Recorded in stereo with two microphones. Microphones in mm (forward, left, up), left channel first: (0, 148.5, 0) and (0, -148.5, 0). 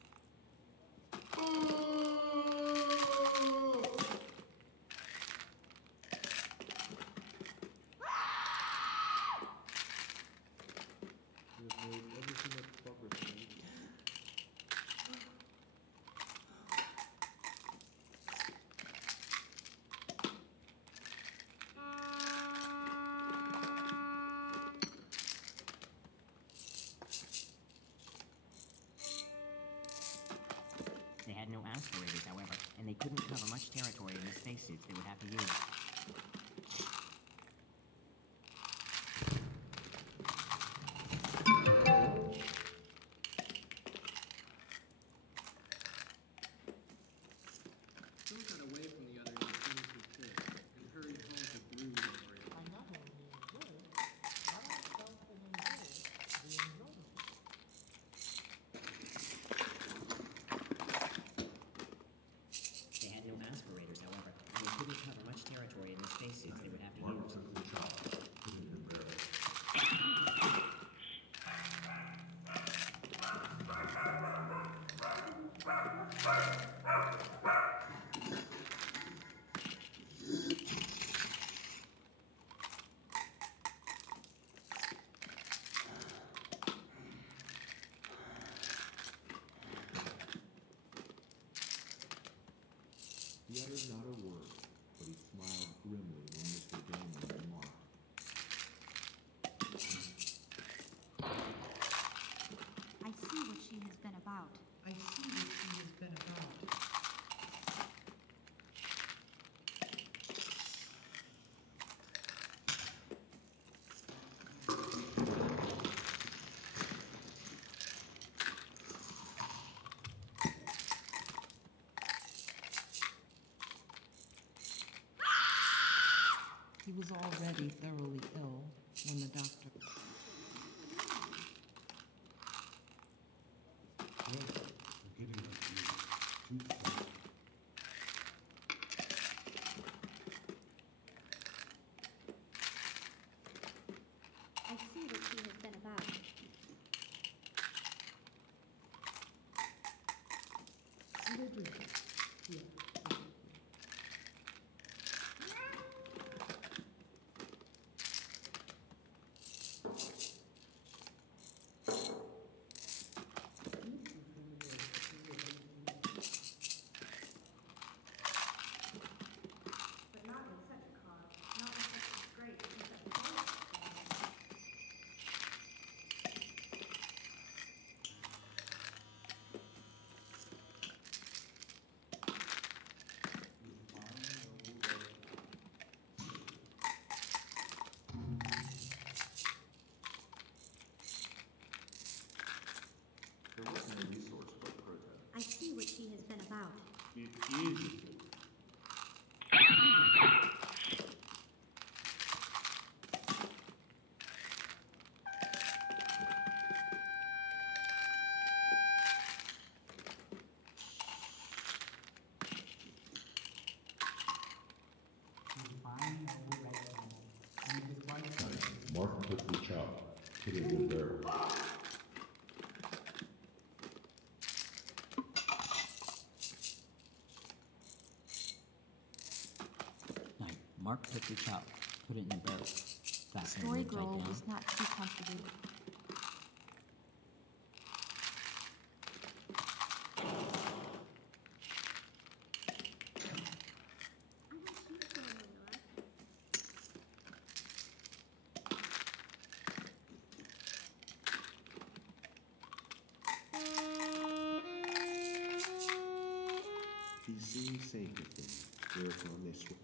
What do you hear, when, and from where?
1.4 s a scream: 80° right, 8 m
8.0 s a scream: 5° right (ahead or behind), 7.5 m
11.6 s a man speaking: 10° left (ahead or behind), 2.5 m
13.6 s a gasp: 70° right (ahead or behind), 5 m
16.8 s tapping: 30° right (ahead or behind), 1.4 m
21.8 s a violin: 55° right (ahead or behind), 4 m
24.8 s hammering: 30° left (ahead or behind), 1.2 m
27.0 s boiling: 10° right (ahead or behind), 3.5 m
29.0 s a flute: 65° left (ahead or behind), 2 m
31.3 s a man speaking: 5° left (ahead or behind), 1.2 m
36.7 s tearing paper: 20° right (ahead or behind), 1.3 m
39.2 s a door slam: 55° right (ahead or behind), 2.5 m
41.5 s an alarm: 70° right (ahead or behind), 2 m
48.3 s a man speaking: 35° left (ahead or behind), 2.5 m
52.5 s a man speaking: 70° right (ahead or behind), 7 m
58.7 s footsteps: 30° right (ahead or behind), 3.5 m; by 61.2 s 10° left (ahead or behind), 2 m
61.4 s a pop: 15° left (ahead or behind), 1.4 m
63.0 s a man speaking: 60° right (ahead or behind), 3.5 m
66.5 s a man speaking: 65° right (ahead or behind), 8.5 m
69.6 s a scream: 25° right (ahead or behind), 1.2 m
71.5 s a dog barking: 60° right (ahead or behind), 5 m
77.8 s dishes clattering: 10° left (ahead or behind), 1.5 m
80.7 s tearing paper: 25° left (ahead or behind), 1.6 m
85.8 s a gasp: 20° right (ahead or behind), 8.5 m
89.9 s knocking: 55° right (ahead or behind), 1.9 m
93.5 s a man speaking: 15° right (ahead or behind), 4 m
99.8 s a guitar: 65° right (ahead or behind), 5 m
101.2 s a gunshot: 15° right (ahead or behind), 7.5 m
103.0 s a woman speaking: 5° left (ahead or behind), 1.7 m
104.8 s a woman speaking: 50° left (ahead or behind), 3 m
110.2 s tape being pulled: 70° right (ahead or behind), 9 m
114.1 s chewing: 40° right (ahead or behind), 10 m
120.5 s dishes clattering: 30° left (ahead or behind), 0.9 m
125.2 s a scream: 50° right (ahead or behind), 2.5 m
126.9 s a woman speaking: 25° right (ahead or behind), 1.1 m
129.8 s a cupboard door: 35° right (ahead or behind), 4.5 m
134.3 s a man speaking: 70° right (ahead or behind), 4.5 m
138.7 s a dropped coin: 65° left (ahead or behind), 1.4 m
144.7 s a woman speaking: 5° right (ahead or behind), 3 m
151.3 s a woman speaking: 50° left (ahead or behind), 5 m
155.4 s a cat meowing: 65° right (ahead or behind), 1.7 m
159.8 s a clink: 45° right (ahead or behind), 4.5 m
163.7 s a woman speaking: 40° right (ahead or behind), 4.5 m
170.1 s a woman speaking: 45° right (ahead or behind), 9 m
174.3 s a bell: 15° left (ahead or behind), 3 m
178.0 s a buzzer: 45° left (ahead or behind), 0.7 m
183.6 s a man speaking: 15° right (ahead or behind), 7.5 m
186.2 s a clunk: 35° right (ahead or behind), 8 m
188.1 s a thud: 90° right, 10 m
193.6 s a man speaking: 80° right, 6.5 m
195.3 s a woman speaking: 5° right (ahead or behind), 2.5 m
197.2 s a man speaking: 25° left (ahead or behind), 4 m
199.4 s a scream: 25° right (ahead or behind), 1.1 m
205.2 s a trumpet: 35° left (ahead or behind), 1.9 m
209.5 s a camera shutter: 70° right (ahead or behind), 7.5 m
214.0 s knocking: 70° right (ahead or behind), 5 m
215.6 s a man speaking: 70° right (ahead or behind), 8 m
218.4 s a man speaking: 20° right (ahead or behind), 4 m
220.6 s a shout: 15° left (ahead or behind), 5 m
225.2 s crumpling: 20° left (ahead or behind), 0.6 m
230.4 s a man speaking: 15° right (ahead or behind), 1.1 m
233.4 s a woman speaking: 10° right (ahead or behind), 1.0 m
240.2 s an explosion: 20° left (ahead or behind), 3.5 m
243.2 s a gunshot: 35° right (ahead or behind), 2.0 m
244.5 s a woman speaking: 40° right (ahead or behind), 2.0 m
246.5 s a dropped coin: 40° left (ahead or behind), 0.5 m
253.5 s a violin: 20° right (ahead or behind), 2 m
257.3 s a man speaking: 25° left (ahead or behind), 2.5 m